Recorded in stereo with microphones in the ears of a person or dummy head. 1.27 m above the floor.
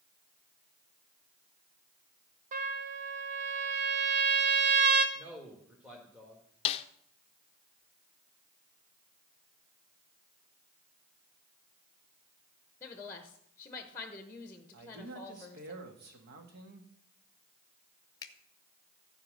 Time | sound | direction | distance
2.5 | a trumpet | 45° right (ahead or behind) | 1.0 m
5.2 | a man speaking | 10° right (ahead or behind) | 1.5 m
6.7 | a snare drum | 35° left (ahead or behind) | 0.5 m
12.8 | a woman speaking | 10° left (ahead or behind) | 0.9 m
14.7 | a man speaking | 55° right (ahead or behind) | 1.6 m
18.2 | a finger snap | 20° left (ahead or behind) | 0.8 m